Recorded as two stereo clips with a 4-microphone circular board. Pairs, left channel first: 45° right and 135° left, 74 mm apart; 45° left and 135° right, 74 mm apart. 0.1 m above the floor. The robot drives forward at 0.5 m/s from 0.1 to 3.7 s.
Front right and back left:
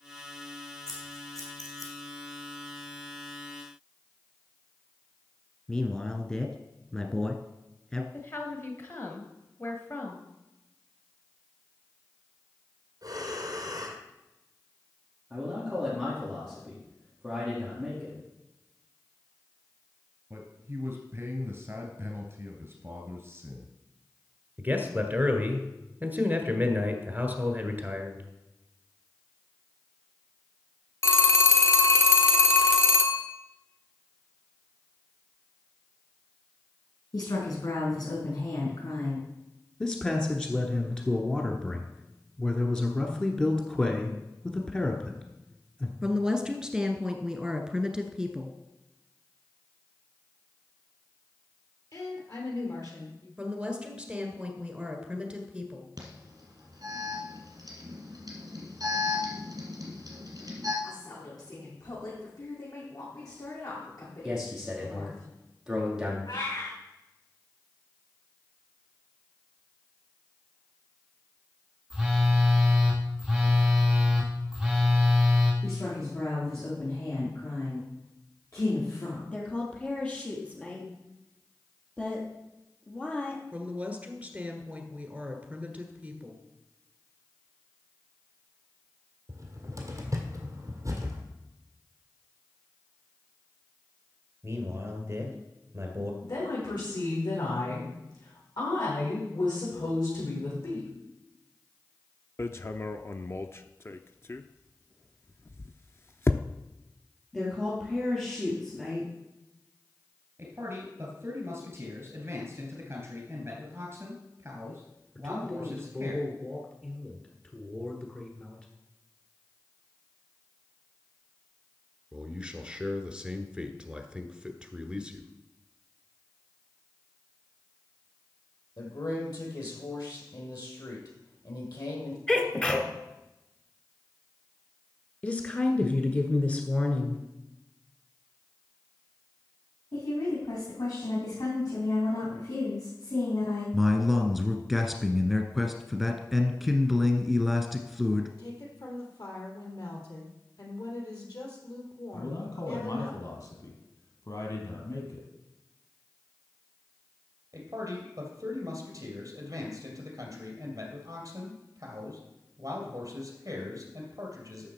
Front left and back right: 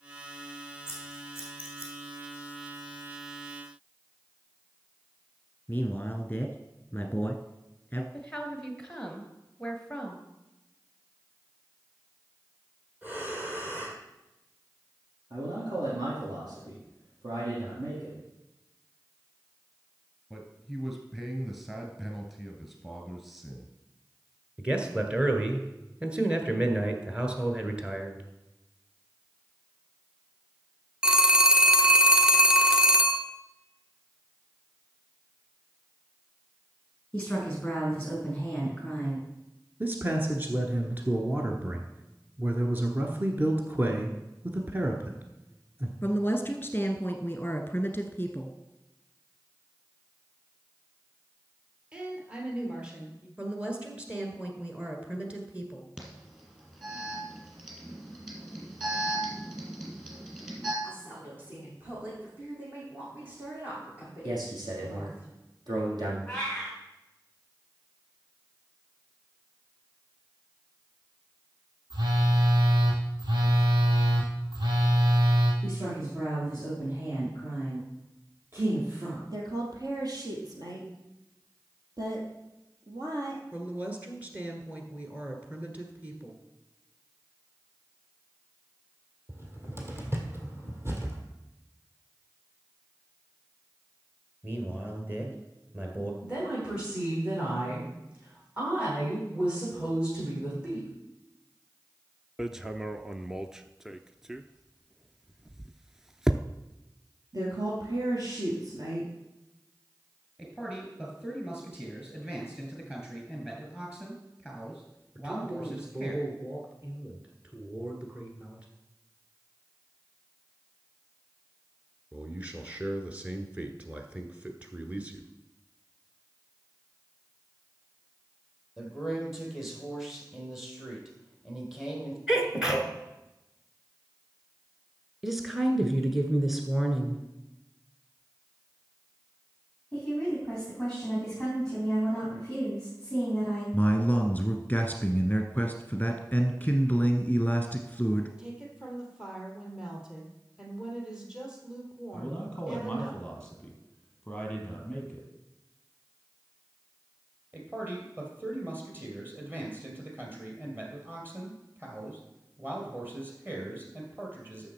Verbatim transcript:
Meanwhile, Dick, my boy, ev- And how have you come? Where from? I will not call it my philosophy, for I did not make it. But he was paying the sad penalty of his father's sin. The guests left early, and soon after midnight the household had retired. He struck his brow with his open hand, crying. This passage led him to a water brink, where there was a roughly built quay with a parapet. From the Western standpoint, we are a primitive people. And I'm a new Martian. From the Western standpoint, we are a primitive people. I stopped up singing in public for fear they might want me to start an opera company. Yes, he said it, Mark, throwing down. He struck his brow with his open hand, crying, King of France. They're called parachutes, mate. But why? From the Western standpoint, we are a primitive people. Meanwhile, Dick, my boy. Then I perceived that I, I was supposed to be the thief. Sledgehammer on mulch, take two. They're called parachutes, mate. A party of thirty musketeers advanced into the country and met with oxen, cows, wild horses, hares. Walked inland toward the great mountain. Well, you shall share the same fate till I think fit to release you. The groom took his horse in the street, and he came and... It is kind of you to give me this warning. If you really press the question of his coming to me, I will not refuse, seeing that I... My lungs were gasping in their quest for that enkindling elastic fluid. Take it from the fire when melted, and when it is just lukewarm... I will not call it my philosophy, for I did not make it. A party of thirty musketeers advanced into the country and met with oxen, cows, wild horses, hares, and partridges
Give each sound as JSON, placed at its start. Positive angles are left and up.
{"t": 0.9, "sound": "scissors", "azimuth_deg": -15, "distance_m": 3.5}
{"t": 5.7, "sound": "a man speaking", "azimuth_deg": 20, "distance_m": 1.1}
{"t": 8.1, "sound": "a woman speaking", "azimuth_deg": -30, "distance_m": 1.5}
{"t": 13.0, "sound": "breathing", "azimuth_deg": 165, "distance_m": 1.4}
{"t": 15.3, "sound": "a man speaking", "azimuth_deg": -135, "distance_m": 4.5}
{"t": 20.3, "sound": "a man speaking", "azimuth_deg": 140, "distance_m": 1.3}
{"t": 24.6, "sound": "a man speaking", "azimuth_deg": 170, "distance_m": 1.3}
{"t": 31.0, "sound": "a phone ringing", "azimuth_deg": -60, "distance_m": 1.0}
{"t": 37.1, "sound": "a woman speaking", "azimuth_deg": -30, "distance_m": 4.5}
{"t": 39.8, "sound": "a man speaking", "azimuth_deg": -110, "distance_m": 1.2}
{"t": 46.0, "sound": "a woman speaking", "azimuth_deg": 65, "distance_m": 1.2}
{"t": 51.9, "sound": "a woman speaking", "azimuth_deg": -60, "distance_m": 2.5}
{"t": 53.4, "sound": "a woman speaking", "azimuth_deg": -170, "distance_m": 1.7}
{"t": 56.0, "sound": "an alarm", "azimuth_deg": 145, "distance_m": 2.5}
{"t": 60.8, "sound": "a woman speaking", "azimuth_deg": -70, "distance_m": 6.0}
{"t": 64.2, "sound": "a man speaking", "azimuth_deg": -140, "distance_m": 4.5}
{"t": 66.3, "sound": "a cat meowing", "azimuth_deg": -40, "distance_m": 4.5}
{"t": 71.9, "sound": "a phone buzzing", "azimuth_deg": -135, "distance_m": 2.5}
{"t": 75.6, "sound": "a woman speaking", "azimuth_deg": -85, "distance_m": 3.5}
{"t": 79.3, "sound": "a woman speaking", "azimuth_deg": -115, "distance_m": 2.5}
{"t": 83.5, "sound": "a woman speaking", "azimuth_deg": -175, "distance_m": 1.5}
{"t": 89.3, "sound": "a cupboard door", "azimuth_deg": 175, "distance_m": 1.8}
{"t": 94.4, "sound": "a man speaking", "azimuth_deg": 175, "distance_m": 2.5}
{"t": 96.2, "sound": "a woman speaking", "azimuth_deg": -60, "distance_m": 5.5}
{"t": 102.4, "sound": "hammering", "azimuth_deg": -55, "distance_m": 0.5}
{"t": 107.3, "sound": "a woman speaking", "azimuth_deg": -125, "distance_m": 2.5}
{"t": 110.4, "sound": "a man speaking", "azimuth_deg": 150, "distance_m": 1.7}
{"t": 115.2, "sound": "a man speaking", "azimuth_deg": -90, "distance_m": 1.6}
{"t": 122.1, "sound": "a man speaking", "azimuth_deg": -160, "distance_m": 1.1}
{"t": 128.8, "sound": "a man speaking", "azimuth_deg": -50, "distance_m": 3.0}
{"t": 132.3, "sound": "a sneeze", "azimuth_deg": -75, "distance_m": 1.3}
{"t": 135.2, "sound": "a woman speaking", "azimuth_deg": -55, "distance_m": 1.1}
{"t": 139.9, "sound": "a woman speaking", "azimuth_deg": -40, "distance_m": 5.0}
{"t": 143.7, "sound": "a man speaking", "azimuth_deg": 50, "distance_m": 1.1}
{"t": 148.4, "sound": "a woman speaking", "azimuth_deg": -55, "distance_m": 2.5}
{"t": 152.1, "sound": "a man speaking", "azimuth_deg": -30, "distance_m": 2.5}
{"t": 157.5, "sound": "a man speaking", "azimuth_deg": 165, "distance_m": 2.5}